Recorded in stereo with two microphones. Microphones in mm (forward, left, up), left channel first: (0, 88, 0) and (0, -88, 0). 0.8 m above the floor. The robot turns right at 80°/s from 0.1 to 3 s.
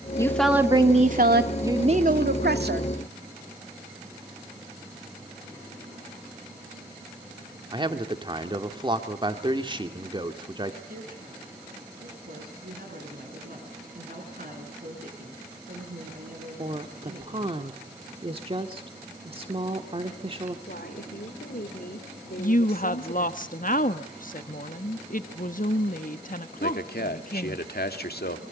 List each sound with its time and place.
0.2 s a woman speaking: 160° left, 2 m; by 1.5 s 95° right, 2 m
1.6 s a woman speaking: 165° right, 1.9 m; by 2.9 s 60° right, 1.9 m
7.7 s a man speaking: 25° right (ahead or behind), 2 m
10.9 s a woman speaking: 55° right (ahead or behind), 9.5 m
16.6 s a woman speaking: 30° right (ahead or behind), 1.6 m
20.7 s a woman speaking: 60° left (ahead or behind), 3 m
22.4 s a woman speaking: 50° left (ahead or behind), 1.2 m
26.6 s a man speaking: 65° left (ahead or behind), 2 m